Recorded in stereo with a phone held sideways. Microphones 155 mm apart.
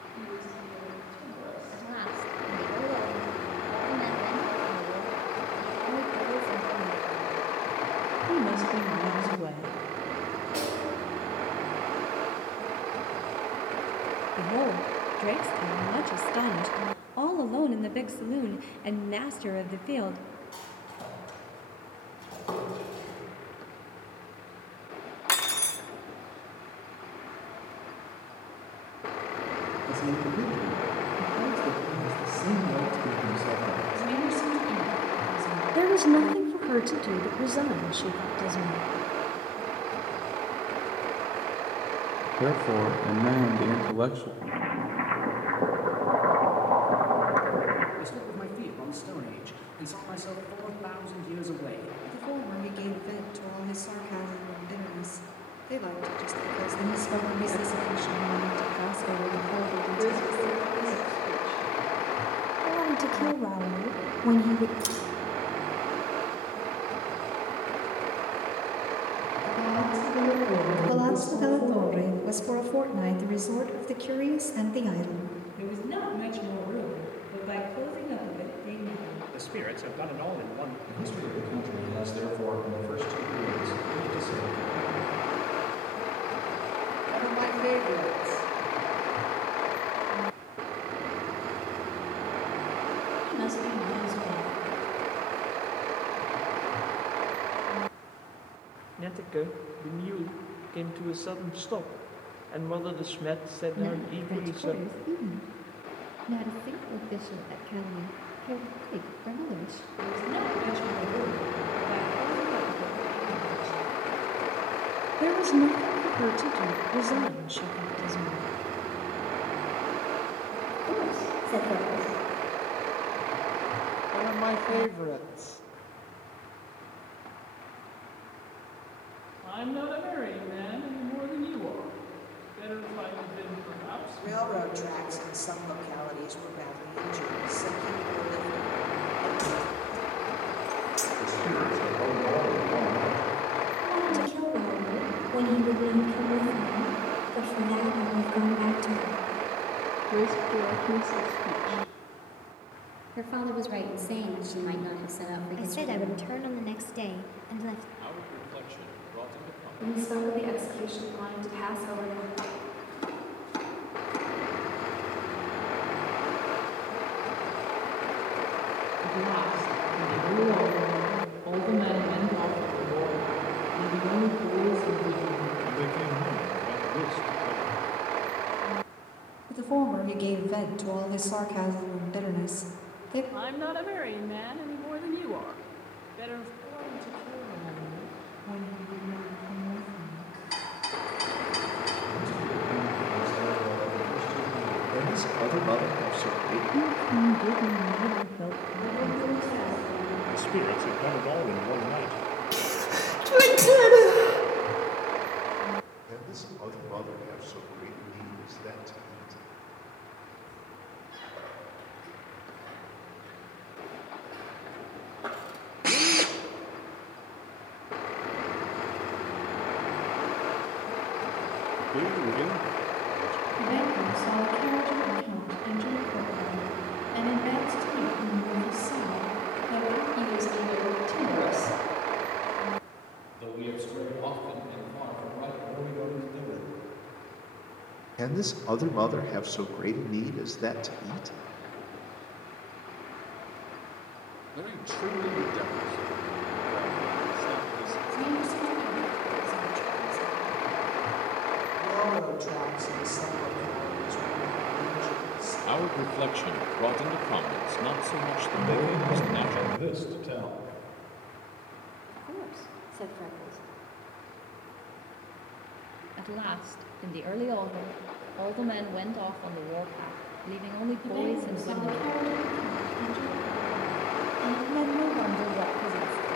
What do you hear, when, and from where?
0.1 s a woman speaking: 35° right (ahead or behind), 4 m
1.7 s a woman speaking: 65° right (ahead or behind), 1.2 m
8.3 s a woman speaking: 35° right (ahead or behind), 0.9 m
10.5 s a snare drum: 85° right, 5 m
14.4 s a woman speaking: 60° left (ahead or behind), 0.6 m
20.5 s a rattle: 35° left (ahead or behind), 5.5 m
25.3 s cutlery clinking: 15° left (ahead or behind), 0.7 m
29.9 s a man speaking: 85° right, 1.6 m
33.9 s a woman speaking: centre (ahead or behind), 5.5 m
35.8 s a woman speaking: 30° right (ahead or behind), 0.6 m
42.4 s a man speaking: 25° right (ahead or behind), 0.5 m
44.4 s boiling: 50° right (ahead or behind), 1.3 m
48.0 s a man speaking: 15° left (ahead or behind), 2 m
52.1 s a woman speaking: 80° left, 1.3 m
56.8 s a woman speaking: 80° left, 1.4 m
60.0 s a woman speaking: 15° right (ahead or behind), 1.9 m
62.6 s a woman speaking: 25° left (ahead or behind), 0.9 m
64.8 s scissors: 60° right (ahead or behind), 2.5 m
69.4 s a woman speaking: 80° left, 3.5 m
70.8 s a woman speaking: 80° right, 1.8 m
75.6 s a woman speaking: 75° left (ahead or behind), 5.5 m
79.3 s a man speaking: 85° right, 1.1 m
80.9 s a man speaking: 40° right (ahead or behind), 5.5 m
87.1 s a woman speaking: 75° right (ahead or behind), 1.3 m
93.2 s a woman speaking: 5° right (ahead or behind), 5.5 m
99.0 s a woman speaking: 10° right (ahead or behind), 0.7 m
103.8 s a woman speaking: 60° right (ahead or behind), 0.6 m
110.0 s a woman speaking: 55° right (ahead or behind), 5 m
115.2 s a woman speaking: 45° right (ahead or behind), 0.8 m
120.7 s a woman speaking: 15° left (ahead or behind), 2 m
124.1 s a woman speaking: 45° left (ahead or behind), 0.6 m
129.4 s a woman speaking: 15° right (ahead or behind), 1.5 m
134.2 s a woman speaking: 85° left, 1.5 m
139.4 s keys jangling: 50° left (ahead or behind), 1.2 m
141.2 s a man speaking: 20° left (ahead or behind), 4.5 m
143.8 s a woman speaking: 55° right (ahead or behind), 2.5 m
150.1 s a woman speaking: 55° right (ahead or behind), 0.7 m
153.2 s a woman speaking: 75° right (ahead or behind), 1.8 m
155.6 s a woman speaking: 55° left (ahead or behind), 0.7 m
158.0 s a man speaking: 65° right (ahead or behind), 2 m
159.8 s a woman speaking: 10° right (ahead or behind), 2.5 m
162.4 s chopping: 35° left (ahead or behind), 3.5 m
169.0 s a woman speaking: 70° right (ahead or behind), 1.9 m
175.6 s a man speaking: centre (ahead or behind), 1.3 m
179.5 s a woman speaking: 30° left (ahead or behind), 1.5 m
183.3 s a woman speaking: 15° right (ahead or behind), 0.7 m
186.6 s a woman speaking: 15° right (ahead or behind), 4.5 m
190.3 s a rattle: 70° left (ahead or behind), 4 m
192.1 s a man speaking: 45° left (ahead or behind), 5 m
194.9 s a man speaking: 35° right (ahead or behind), 1.1 m
196.7 s a woman speaking: 35° left (ahead or behind), 0.6 m
198.8 s a woman speaking: 85° left, 3.5 m
200.3 s a man speaking: 55° left (ahead or behind), 0.8 m
202.5 s a sneeze: 20° right (ahead or behind), 0.6 m
206.1 s a man speaking: 25° right (ahead or behind), 2.5 m
210.5 s a squeak: 25° right (ahead or behind), 2.5 m
215.8 s a drill: 75° right (ahead or behind), 1.0 m
221.8 s a man speaking: 45° right (ahead or behind), 0.7 m
223.6 s a woman speaking: 75° left (ahead or behind), 4 m
230.2 s a woman speaking: 50° right (ahead or behind), 5 m
233.4 s a man speaking: 65° left (ahead or behind), 4 m
235.6 s a man speaking: 60° right (ahead or behind), 3 m
238.2 s a man speaking: 25° left (ahead or behind), 0.8 m
244.6 s a man speaking: 30° right (ahead or behind), 0.9 m
248.1 s a woman speaking: 45° left (ahead or behind), 3.5 m
251.8 s a woman speaking: 35° left (ahead or behind), 3.5 m
255.7 s a man speaking: 50° left (ahead or behind), 0.7 m
258.6 s a man speaking: 65° right (ahead or behind), 2.5 m
262.1 s a woman speaking: 30° right (ahead or behind), 1.6 m
266.2 s a woman speaking: 60° right (ahead or behind), 0.6 m
271.0 s a woman speaking: 40° left (ahead or behind), 6 m
274.7 s a woman speaking: 70° right (ahead or behind), 2 m